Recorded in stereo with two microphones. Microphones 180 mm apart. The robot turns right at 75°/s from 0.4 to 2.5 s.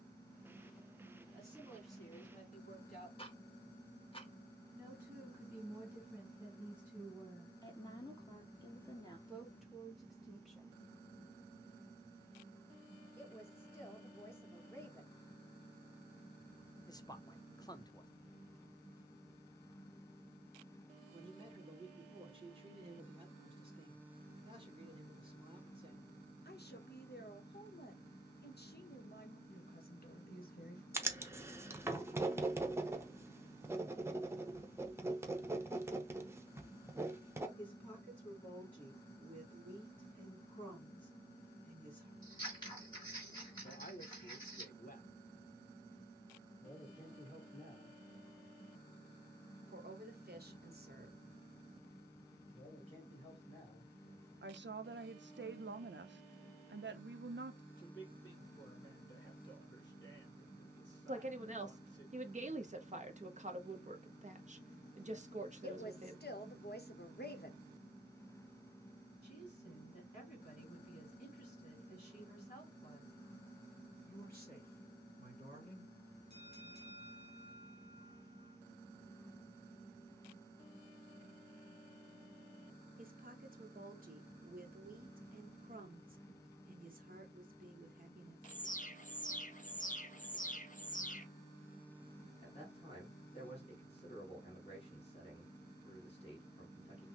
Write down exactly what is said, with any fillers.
A similar series might be worked out. No two could be more different than these two were. At nine o'clock, it was announced, both towards extinction. It was still the voice of a raven. The spotlight clung to us. When he met her the week before, she treated him with the utmost disdain. Now she greeted him with a smile and said, "I shall be there a whole month." And she knew my your cousin Dorothy is very His pockets were bulging with wheat and crumbs, and his my eyeless tears stayed wet. Well, there can't be hope now. Pour over the fish and serve. Well, there can't be hope now. I saw that I had stayed long enough, and that we will not. It's a big thing for a man to have to understand. Like anyone else, he would gaily set fire to a cot of woodwork and thatch, and just scorch those within. It was still the voice of a raven. She assumed that everybody would be as interested as she herself was. You are safe, my darling. His pockets were bulgy with wheat and crumbs, and his heart was big with happiness. At that time, there was a considerable emigration setting through the state from Kentucky.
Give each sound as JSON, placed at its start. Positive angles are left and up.
{"t": 1.3, "sound": "a woman speaking", "azimuth_deg": -40, "distance_m": 3.0}
{"t": 3.2, "sound": "ticking", "side_deg": 30, "distance_m": 0.7}
{"t": 4.8, "sound": "a woman speaking", "side_deg": -10, "distance_m": 1.2}
{"t": 7.6, "sound": "a woman speaking", "side_deg": 20, "distance_m": 1.1}
{"t": 9.3, "sound": "a woman speaking", "side_deg": 0, "distance_m": 0.7}
{"t": 13.2, "sound": "a woman speaking", "side_deg": 15, "distance_m": 1.0}
{"t": 16.9, "sound": "a man speaking", "side_deg": 20, "distance_m": 0.6}
{"t": 21.1, "sound": "a man speaking", "side_deg": -30, "distance_m": 1.5}
{"t": 26.4, "sound": "a woman speaking", "side_deg": 65, "distance_m": 0.9}
{"t": 29.5, "sound": "a woman speaking", "side_deg": 55, "distance_m": 1.5}
{"t": 30.9, "sound": "writing", "side_deg": -15, "distance_m": 0.7}
{"t": 37.6, "sound": "a woman speaking", "side_deg": 25, "distance_m": 3.0}
{"t": 42.2, "sound": "scissors", "side_deg": 25, "distance_m": 3.5}
{"t": 43.6, "sound": "a man speaking", "side_deg": 50, "distance_m": 0.9}
{"t": 46.6, "sound": "a man speaking", "side_deg": 25, "distance_m": 1.5}
{"t": 49.7, "sound": "a woman speaking", "side_deg": -60, "distance_m": 1.2}
{"t": 52.5, "sound": "a man speaking", "side_deg": 30, "distance_m": 3.5}
{"t": 54.4, "sound": "a woman speaking", "side_deg": -85, "distance_m": 0.6}
{"t": 57.7, "sound": "a man speaking", "side_deg": 25, "distance_m": 3.5}
{"t": 61.1, "sound": "a woman speaking", "side_deg": -40, "distance_m": 0.8}
{"t": 65.6, "sound": "a woman speaking", "side_deg": 60, "distance_m": 1.0}
{"t": 69.2, "sound": "a woman speaking", "side_deg": 45, "distance_m": 3.5}
{"t": 74.1, "sound": "a man speaking", "side_deg": 50, "distance_m": 2.5}
{"t": 76.3, "sound": "a bell", "side_deg": 60, "distance_m": 1.5}
{"t": 83.0, "sound": "a woman speaking", "side_deg": -55, "distance_m": 1.0}
{"t": 88.4, "sound": "an alarm", "side_deg": 45, "distance_m": 0.6}
{"t": 92.4, "sound": "a man speaking", "side_deg": 35, "distance_m": 1.7}